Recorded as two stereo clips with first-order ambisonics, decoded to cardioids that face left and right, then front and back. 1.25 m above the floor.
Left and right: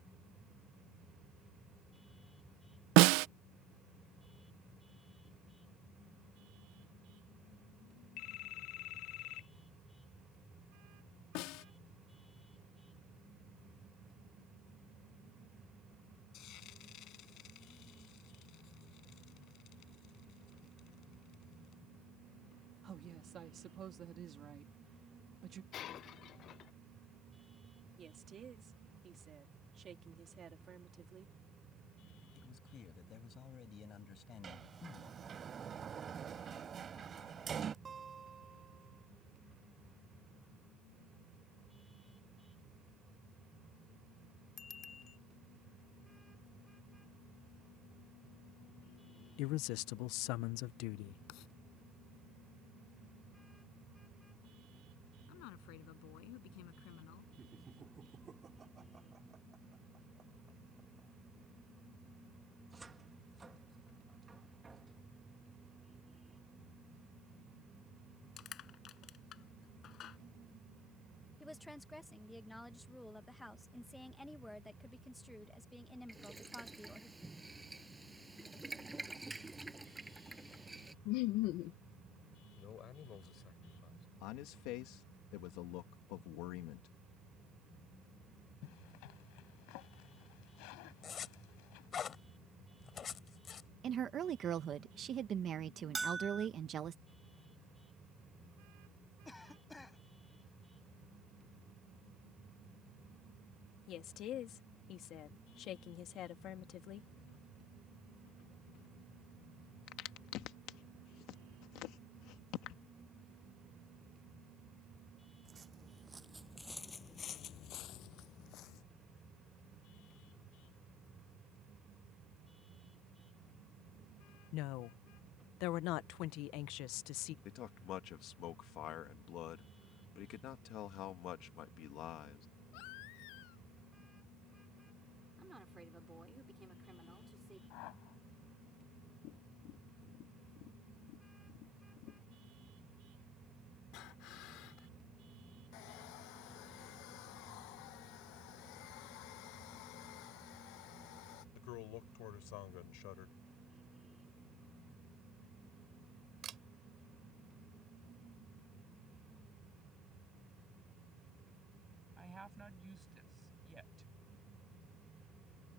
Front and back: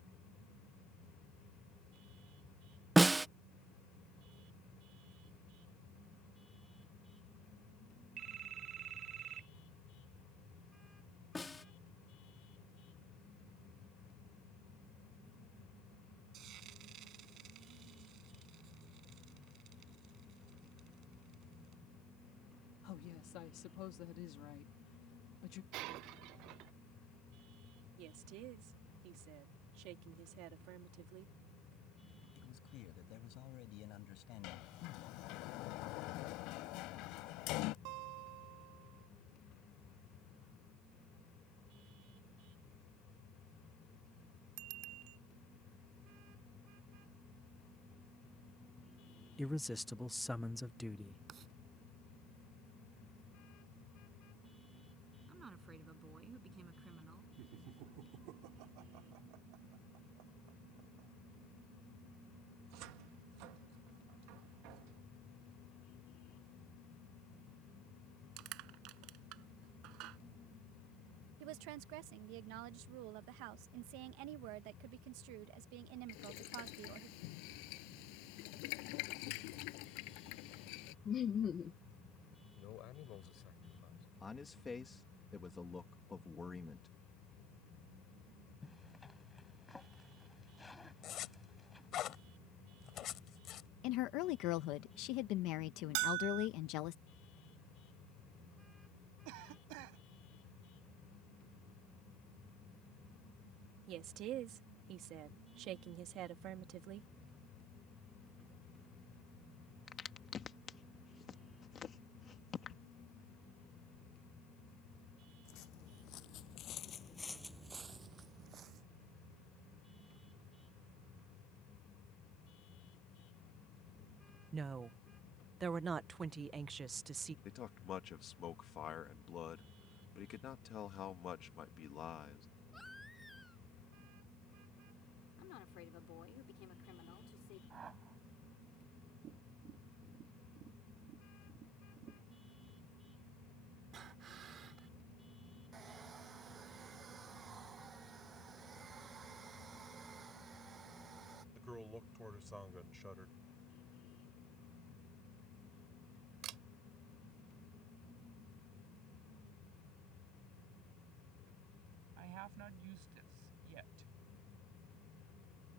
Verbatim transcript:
Oh yes, I suppose that is right. But you... Yes, 'tis, he said, shaking his head affirmatively. It was clear that there was already an understanding. Irresistible summons of duty. I'm not afraid of a boy who became a criminal. He was transgressing the acknowledged rule of the house in saying any word that could be construed as being inimical to Cosby or his... No animals are sacrificed. On his face, there was a look of worriment. In her early girlhood, she had been married to an elderly and jealous... Yes, 'tis, he said, shaking his head affirmatively. No, there were not twenty anxious to seek. They talked much of smoke, fire, and blood, but he could not tell how much might be lies. I'm not afraid of a boy who became a criminal to seek... The girl looked toward Usanga and shuddered. I have not used this yet.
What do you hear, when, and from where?
3.0 s a snare drum: 95° right
8.2 s a phone ringing: 125° left
11.3 s a snare drum: 75° left
16.3 s frying: 130° left
22.8 s a woman speaking: 30° right
25.7 s breaking glass: 145° left
28.0 s a woman speaking: 155° right
32.4 s a man speaking: 30° left
34.4 s a sliding door: 25° right
37.9 s a guitar: 160° right
44.6 s a bicycle bell: 155° left
49.4 s a man speaking: 85° left
51.3 s writing: 120° left
55.3 s a woman speaking: 105° left
57.4 s laughter: 160° right
62.7 s a cupboard door: 165° right
68.4 s crushing: 145° left
71.4 s a woman speaking: 175° left
76.1 s boiling: 5° right
81.0 s laughter: 60° left
82.6 s a man speaking: 35° left
84.2 s a man speaking: 70° left
88.6 s a zipper: 80° left
91.0 s a zipper: 35° left
93.8 s a woman speaking: 30° right
96.0 s a bell: 170° right
99.2 s a cough: 170° left
103.9 s a woman speaking: 135° left
109.9 s a crack: 60° left
115.5 s footsteps: 25° right; by 118.8 s 125° left
124.5 s a woman speaking: 110° left
127.5 s a man speaking: 50° left
132.7 s a baby crying: 85° left
135.4 s a woman speaking: 10° right
137.7 s a whoosh: 110° left
139.2 s tapping: 125° left
143.9 s breathing: 120° left
145.7 s a hair dryer: 110° left
151.6 s a man speaking: 90° left
156.4 s a camera shutter: 140° right
162.2 s a woman speaking: 170° right